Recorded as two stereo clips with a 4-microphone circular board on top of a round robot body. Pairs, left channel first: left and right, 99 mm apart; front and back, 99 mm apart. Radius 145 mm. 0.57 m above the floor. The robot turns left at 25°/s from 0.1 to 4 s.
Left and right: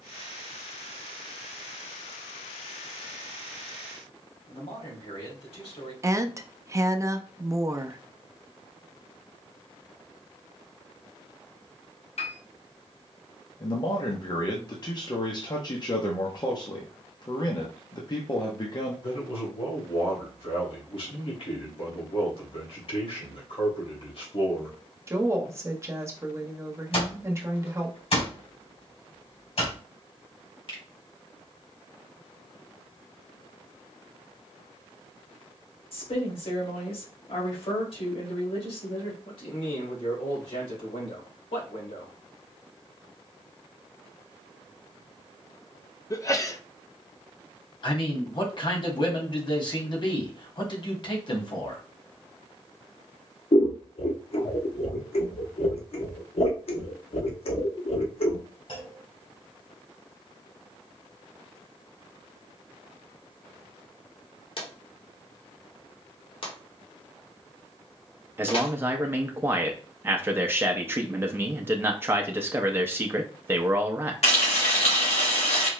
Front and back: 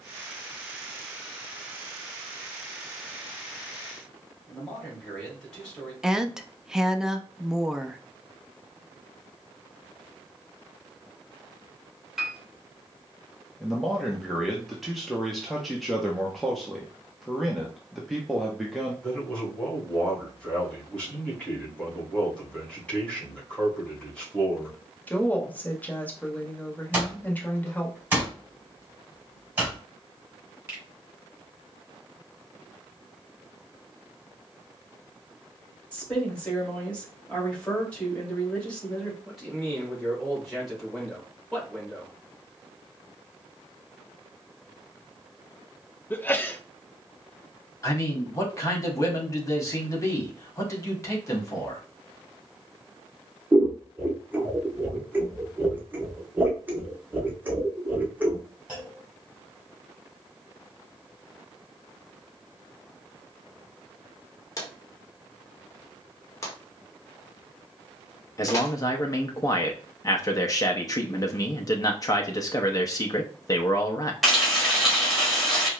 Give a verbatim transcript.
Aunt Hannah Moore. In the modern period, the two stories touch each other more closely, for in it, the people have begun that it was a well-watered valley was indicated by the wealth of vegetation that carpeted its floor. Joel, said Jasper, leaning over him and trying to help. Spinning ceremonies are referred to in the religious literature. What do you mean with your old gent at the window? What window? I mean, what kind of women did they seem to be? What did you take them for? As long as I remained quiet after their shabby treatment of me and did not try to discover their secret, they were all right.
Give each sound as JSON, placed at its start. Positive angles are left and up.
{"t": 4.5, "sound": "a man speaking", "azimuth_deg": 85, "distance_m": 3.0}
{"t": 6.0, "sound": "a woman speaking", "azimuth_deg": -100, "distance_m": 0.6}
{"t": 12.2, "sound": "a piano", "azimuth_deg": 95, "distance_m": 0.8}
{"t": 13.6, "sound": "a man speaking", "azimuth_deg": 90, "distance_m": 0.9}
{"t": 19.0, "sound": "a man speaking", "azimuth_deg": 80, "distance_m": 2.0}
{"t": 25.1, "sound": "a woman speaking", "azimuth_deg": -60, "distance_m": 1.2}
{"t": 26.9, "sound": "an alarm clock", "azimuth_deg": 110, "distance_m": 1.8}
{"t": 30.7, "sound": "a finger snap", "azimuth_deg": 115, "distance_m": 2.0}
{"t": 35.9, "sound": "a woman speaking", "azimuth_deg": 80, "distance_m": 2.0}
{"t": 39.2, "sound": "a man speaking", "azimuth_deg": 90, "distance_m": 2.5}
{"t": 46.1, "sound": "a sneeze", "azimuth_deg": 60, "distance_m": 0.7}
{"t": 47.8, "sound": "a man speaking", "azimuth_deg": 55, "distance_m": 1.6}
{"t": 53.5, "sound": "scissors", "azimuth_deg": 105, "distance_m": 0.8}
{"t": 58.7, "sound": "a clunk", "azimuth_deg": 105, "distance_m": 2.5}
{"t": 64.6, "sound": "a drawer", "azimuth_deg": 60, "distance_m": 1.1}
{"t": 68.4, "sound": "a man speaking", "azimuth_deg": -35, "distance_m": 0.7}
{"t": 74.2, "sound": "frying", "azimuth_deg": 90, "distance_m": 1.6}